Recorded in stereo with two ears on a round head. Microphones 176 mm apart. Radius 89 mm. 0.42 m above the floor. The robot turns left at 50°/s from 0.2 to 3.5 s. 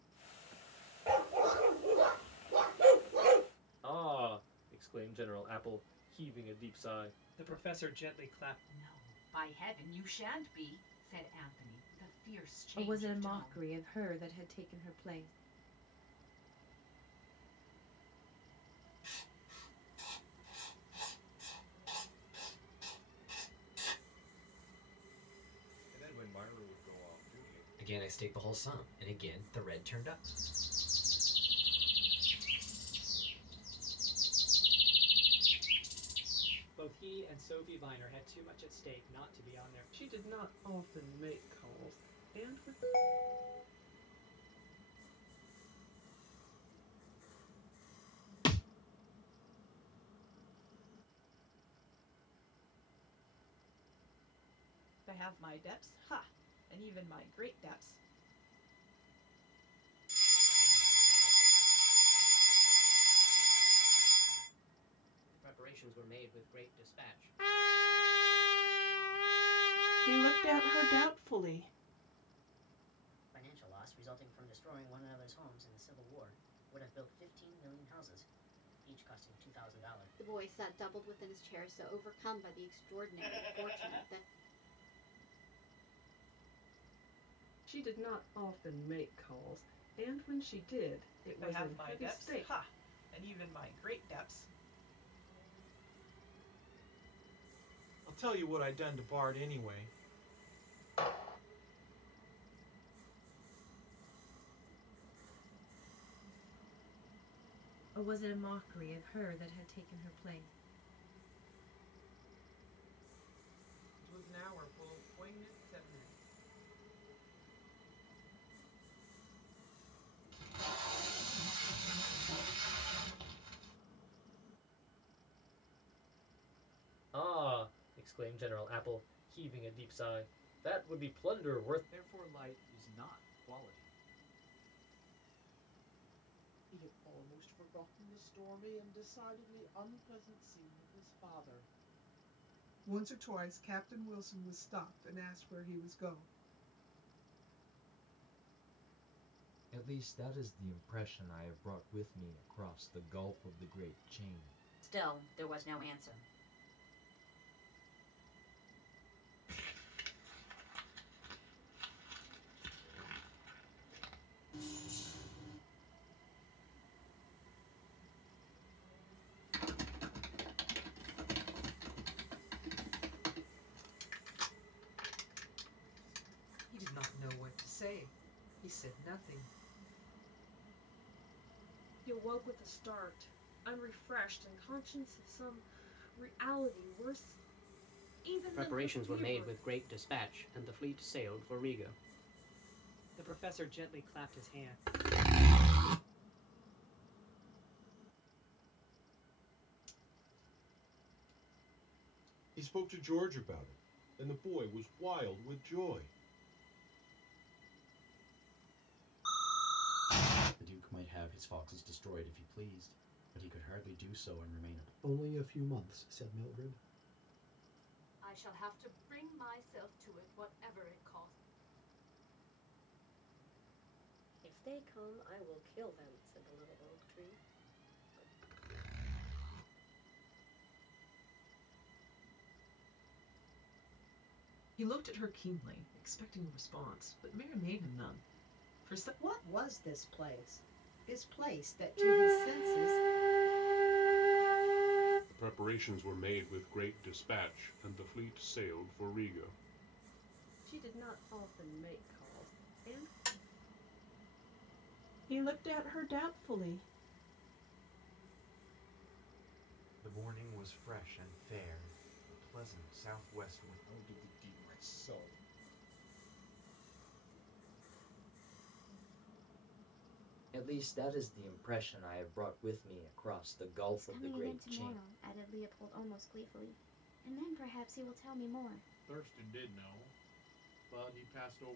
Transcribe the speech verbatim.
Ah! exclaimed General Apple, heaving a deep sigh. The professor gently clapped. No, by heaven, you shan't be, said Anthony, with a fierce change of tone. Or was it a mockery of her that had taken her place? And then when Myra would go off duty... Again, I state the whole sum, and again, the red turned up. Both he and Sophie Viner had too much at stake not to be on their... She did not often make calls, and with... I have my debts, ha! And even my great debts. Preparations were made with great dispatch. He looked at her doubtfully. Financial loss resulting from destroying one another's homes in the Civil War would have built fifteen million houses, each costing two thousand dollars. The boy sat doubled within his chair, so overcome by the extraordinary fortune that... She did not often make calls, and when she did, it was in heavy state. Ha! And even my great debts. I'll tell you what I done to Bart anyway. Or was it a mockery of her that had taken her place? It was an hour full of poignant sentiment. Ah! exclaimed General Apple, heaving a deep sigh. That would be plunder worth... Therefore light is not quality. He had almost forgotten the stormy and decidedly unpleasant scene with his father. Once or twice, Captain Wilson was stopped and asked where he was going. At least that is the impression I have brought with me across the gulf of the great chain. Still, there was no answer. He did not know what to say. He said nothing. He awoke with a start, unrefreshed and conscious of some reality worse even Preparations than were made with great dispatch, and the fleet sailed for Riga. The professor gently clapped his hand. He spoke to George about it, and the boy was wild with joy. The Duke might have his foxes destroyed if he pleased, but he could hardly do so and remain a... Only a few months, said Mildred. I shall have to bring myself to it, whatever it costs. If they come, I will kill them, said the little oak tree. He looked at her keenly, expecting a response, but Mary made him none. For some... What was this place? This place that to his senses... The preparations were made with great dispatch, and the fleet sailed for Riga. She did not often make calls, and... He looked at her doubtfully. The morning was fresh and fair, a pleasant southwest wind. I will do the deed myself. At least that is the impression I have brought with me across the gulf of the great chain. Coming again tomorrow, added Leopold almost gleefully. And then perhaps he will tell me more. Thurston did know, but he passed over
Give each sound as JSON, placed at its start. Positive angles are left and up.
{"t": 1.1, "sound": "a dog barking", "azimuth_deg": -20, "distance_m": 0.7}
{"t": 3.8, "sound": "a man speaking", "side_deg": -5, "distance_m": 1.0}
{"t": 7.4, "sound": "a man speaking", "side_deg": 50, "distance_m": 1.3}
{"t": 8.7, "sound": "a woman speaking", "side_deg": 50, "distance_m": 2.0}
{"t": 12.8, "sound": "a woman speaking", "side_deg": 0, "distance_m": 1.0}
{"t": 19.0, "sound": "writing", "side_deg": 35, "distance_m": 1.7}
{"t": 25.9, "sound": "a man speaking", "side_deg": 45, "distance_m": 1.4}
{"t": 27.8, "sound": "a man speaking", "side_deg": 55, "distance_m": 1.9}
{"t": 30.2, "sound": "a bird", "side_deg": 75, "distance_m": 1.3}
{"t": 36.8, "sound": "a man speaking", "side_deg": 20, "distance_m": 1.2}
{"t": 39.9, "sound": "a woman speaking", "side_deg": -25, "distance_m": 1.3}
{"t": 42.8, "sound": "a ringtone", "side_deg": 50, "distance_m": 0.9}
{"t": 48.5, "sound": "a thud", "side_deg": 25, "distance_m": 0.5}
{"t": 55.1, "sound": "a woman speaking", "side_deg": 20, "distance_m": 1.0}
{"t": 60.1, "sound": "a fire alarm", "side_deg": -5, "distance_m": 1.8}
{"t": 65.3, "sound": "a man speaking", "side_deg": 40, "distance_m": 1.7}
{"t": 67.4, "sound": "a trumpet", "side_deg": 60, "distance_m": 0.6}
{"t": 70.1, "sound": "a woman speaking", "side_deg": 30, "distance_m": 1.1}
{"t": 73.3, "sound": "a man speaking", "side_deg": 20, "distance_m": 2.0}
{"t": 80.2, "sound": "a woman speaking", "side_deg": 20, "distance_m": 1.2}
{"t": 83.2, "sound": "laughter", "side_deg": 35, "distance_m": 1.3}
{"t": 87.7, "sound": "a woman speaking", "side_deg": 35, "distance_m": 1.8}
{"t": 91.4, "sound": "a woman speaking", "side_deg": 25, "distance_m": 2.0}
{"t": 98.1, "sound": "a man speaking", "side_deg": -30, "distance_m": 1.0}
{"t": 101.0, "sound": "a gunshot", "side_deg": 25, "distance_m": 0.6}
{"t": 108.0, "sound": "a woman speaking", "side_deg": 60, "distance_m": 1.9}
{"t": 114.0, "sound": "a woman speaking", "side_deg": 20, "distance_m": 2.0}
{"t": 120.3, "sound": "tape being pulled", "side_deg": -25, "distance_m": 1.0}
{"t": 127.1, "sound": "a man speaking", "side_deg": 0, "distance_m": 1.1}
{"t": 131.9, "sound": "a man speaking", "side_deg": -10, "distance_m": 1.4}
{"t": 136.7, "sound": "a woman speaking", "side_deg": 25, "distance_m": 1.2}
{"t": 142.9, "sound": "a woman speaking", "side_deg": -20, "distance_m": 1.2}
{"t": 149.7, "sound": "a man speaking", "side_deg": 5, "distance_m": 1.1}
{"t": 154.8, "sound": "a woman speaking", "side_deg": 15, "distance_m": 1.6}
{"t": 159.5, "sound": "crumpling", "side_deg": -10, "distance_m": 0.7}
{"t": 164.5, "sound": "keys jangling", "side_deg": 15, "distance_m": 0.8}
{"t": 169.5, "sound": "typing on a keyboard", "side_deg": -15, "distance_m": 0.6}
{"t": 174.0, "sound": "crushing", "side_deg": 35, "distance_m": 1.7}
{"t": 176.7, "sound": "a woman speaking", "side_deg": 60, "distance_m": 1.7}
{"t": 182.1, "sound": "a woman speaking", "side_deg": 55, "distance_m": 1.7}
{"t": 188.5, "sound": "a man speaking", "side_deg": 0, "distance_m": 0.7}
{"t": 193.2, "sound": "a man speaking", "side_deg": 0, "distance_m": 0.7}
{"t": 194.9, "sound": "a zipper", "side_deg": -25, "distance_m": 0.5}
{"t": 199.9, "sound": "a pop", "side_deg": 35, "distance_m": 1.6}
{"t": 202.6, "sound": "a man speaking", "side_deg": -20, "distance_m": 1.1}
{"t": 209.2, "sound": "an explosion", "side_deg": 30, "distance_m": 2.0}
{"t": 210.6, "sound": "a man speaking", "side_deg": -25, "distance_m": 1.2}
{"t": 215.0, "sound": "a man speaking", "side_deg": -20, "distance_m": 1.1}
{"t": 218.2, "sound": "a woman speaking", "side_deg": 55, "distance_m": 1.8}
{"t": 224.4, "sound": "a woman speaking", "side_deg": 0, "distance_m": 1.5}
{"t": 228.4, "sound": "a zipper", "side_deg": -55, "distance_m": 1.1}
{"t": 234.8, "sound": "a woman speaking", "side_deg": 50, "distance_m": 2.0}
{"t": 239.2, "sound": "a woman speaking", "side_deg": 35, "distance_m": 1.8}
{"t": 242.0, "sound": "a flute", "side_deg": -25, "distance_m": 0.5}
{"t": 245.3, "sound": "a man speaking", "side_deg": 30, "distance_m": 0.9}
{"t": 250.7, "sound": "a woman speaking", "side_deg": 15, "distance_m": 0.9}
{"t": 253.2, "sound": "tapping", "side_deg": 45, "distance_m": 1.8}
{"t": 255.3, "sound": "a woman speaking", "side_deg": 20, "distance_m": 1.3}
{"t": 260.0, "sound": "a man speaking", "side_deg": -25, "distance_m": 1.5}
{"t": 263.9, "sound": "a man speaking", "side_deg": 55, "distance_m": 1.9}
{"t": 270.5, "sound": "a man speaking", "side_deg": 5, "distance_m": 1.3}
{"t": 273.9, "sound": "a woman speaking", "side_deg": 10, "distance_m": 1.0}
{"t": 279.1, "sound": "a man speaking", "side_deg": 10, "distance_m": 0.8}